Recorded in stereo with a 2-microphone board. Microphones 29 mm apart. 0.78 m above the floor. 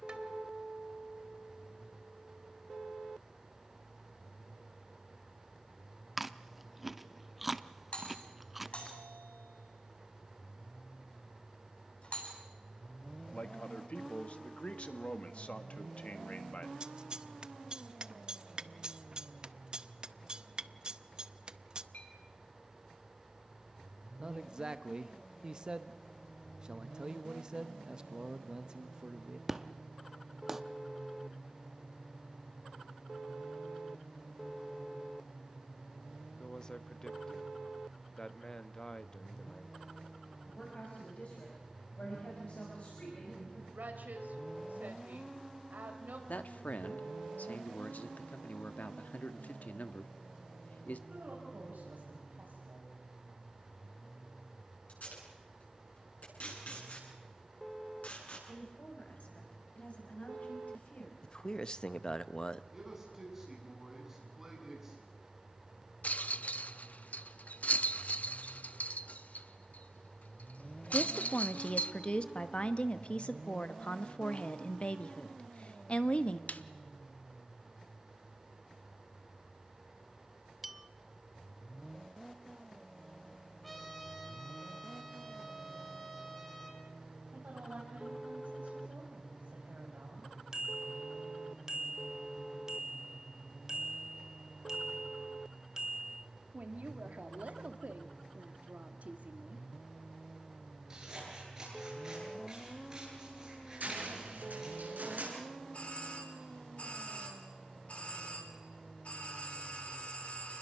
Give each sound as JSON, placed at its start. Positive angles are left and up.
{"t": 0.1, "sound": "a guitar", "side_deg": -40, "distance_m": 1.8}
{"t": 6.2, "sound": "chewing", "side_deg": 0, "distance_m": 0.6}
{"t": 7.9, "sound": "a doorbell", "side_deg": 50, "distance_m": 9.5}
{"t": 13.3, "sound": "a man speaking", "side_deg": 50, "distance_m": 1.4}
{"t": 16.8, "sound": "scissors", "side_deg": -35, "distance_m": 0.6}
{"t": 21.9, "sound": "a clink", "side_deg": 70, "distance_m": 4.5}
{"t": 24.2, "sound": "a man speaking", "side_deg": -30, "distance_m": 0.8}
{"t": 29.5, "sound": "an explosion", "side_deg": -10, "distance_m": 0.7}
{"t": 36.4, "sound": "a man speaking", "side_deg": 30, "distance_m": 0.8}
{"t": 40.5, "sound": "a woman speaking", "side_deg": 40, "distance_m": 5.5}
{"t": 43.7, "sound": "a woman speaking", "side_deg": -80, "distance_m": 3.5}
{"t": 46.3, "sound": "a man speaking", "side_deg": 65, "distance_m": 1.3}
{"t": 51.1, "sound": "a woman speaking", "side_deg": -75, "distance_m": 5.0}
{"t": 54.9, "sound": "tape being pulled", "side_deg": 60, "distance_m": 8.5}
{"t": 58.5, "sound": "a woman speaking", "side_deg": 60, "distance_m": 6.0}
{"t": 61.2, "sound": "a man speaking", "side_deg": 30, "distance_m": 0.6}
{"t": 62.7, "sound": "a man speaking", "side_deg": -15, "distance_m": 8.5}
{"t": 66.0, "sound": "a rattle", "side_deg": 65, "distance_m": 0.7}
{"t": 70.9, "sound": "a woman speaking", "side_deg": 40, "distance_m": 1.1}
{"t": 76.5, "sound": "a snare drum", "side_deg": 60, "distance_m": 0.8}
{"t": 80.6, "sound": "a bell", "side_deg": -10, "distance_m": 0.6}
{"t": 83.6, "sound": "a trumpet", "side_deg": 0, "distance_m": 3.5}
{"t": 87.3, "sound": "a woman speaking", "side_deg": -85, "distance_m": 4.0}
{"t": 90.5, "sound": "a bicycle bell", "side_deg": -25, "distance_m": 2.0}
{"t": 96.5, "sound": "a woman speaking", "side_deg": -60, "distance_m": 1.9}
{"t": 100.9, "sound": "scissors", "side_deg": -30, "distance_m": 9.5}
{"t": 103.8, "sound": "a cupboard door", "side_deg": -85, "distance_m": 8.0}
{"t": 105.7, "sound": "a doorbell", "side_deg": 55, "distance_m": 3.0}